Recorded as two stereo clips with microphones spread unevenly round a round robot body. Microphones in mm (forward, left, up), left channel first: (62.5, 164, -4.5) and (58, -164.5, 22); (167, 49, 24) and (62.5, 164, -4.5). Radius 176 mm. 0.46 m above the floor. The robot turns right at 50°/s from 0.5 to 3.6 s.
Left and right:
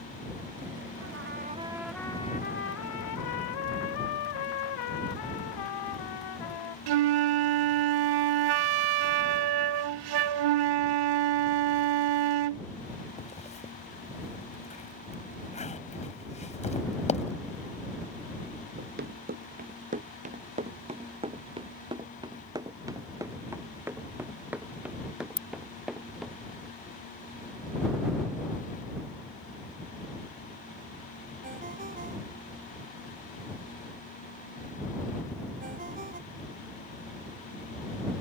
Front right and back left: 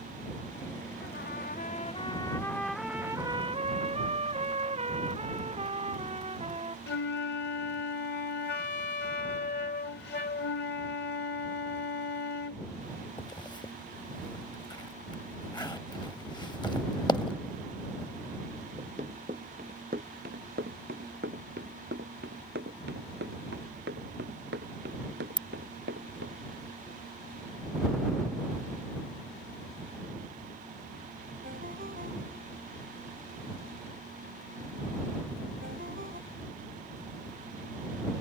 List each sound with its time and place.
1.0 s a trumpet: 45° right; by 6.8 s 85° left
6.9 s a flute: 75° right
13.2 s a zipper: 20° left
18.8 s running footsteps: 155° right; by 26.4 s straight behind
25.4 s a ringtone: 20° left
31.4 s a ringtone: 160° right